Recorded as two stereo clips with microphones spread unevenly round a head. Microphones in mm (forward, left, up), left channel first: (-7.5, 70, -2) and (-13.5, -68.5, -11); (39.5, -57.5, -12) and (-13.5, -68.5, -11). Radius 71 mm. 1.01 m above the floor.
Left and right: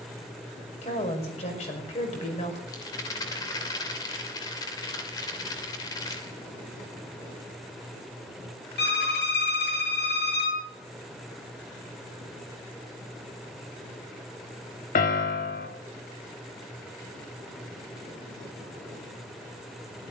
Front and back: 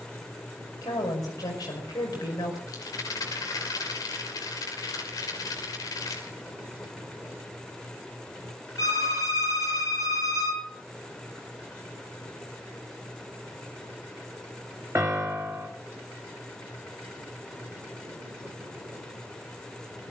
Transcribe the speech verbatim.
Carolyn's objection appeared to be no.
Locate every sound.
0.8 s a woman speaking: 40° left, 5.5 m
2.7 s a rattle: 25° left, 3 m
8.8 s a violin: 70° left, 7 m
14.9 s a piano: 120° left, 2 m